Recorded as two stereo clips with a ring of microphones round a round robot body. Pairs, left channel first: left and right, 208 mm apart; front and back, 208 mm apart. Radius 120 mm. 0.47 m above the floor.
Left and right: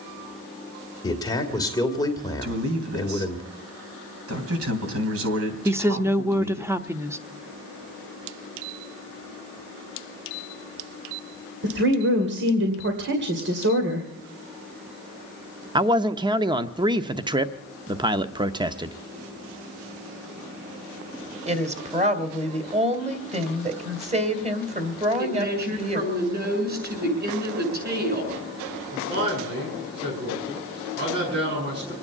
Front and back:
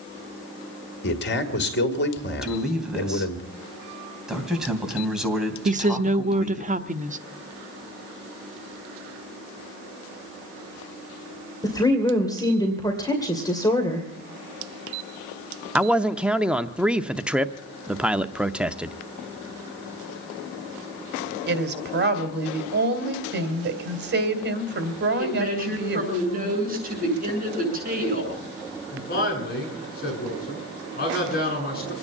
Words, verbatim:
The attack was skillfully planned. To relieve this, would have... Doctor Templeton resorted to... He says no word bleeding. Of happiness. The three rooms seemed in portentous disorder. I wasn't counting on three for the trip, the pilot protested. It is probably the only thing that can save him from growing up to be from the nose to the end of the tail. Finally, said Wilkie, I got down on my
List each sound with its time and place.
1.0 s a man speaking: 20° left, 2.5 m
2.4 s a man speaking: 95° right, 3.5 m
5.7 s a woman speaking: 160° right, 0.8 m
11.6 s a woman speaking: 70° right, 2.5 m
15.8 s a man speaking: 105° right, 0.7 m
21.5 s a woman speaking: 145° right, 2.5 m
25.2 s a woman speaking: 130° right, 7 m
28.9 s a man speaking: 45° right, 7.5 m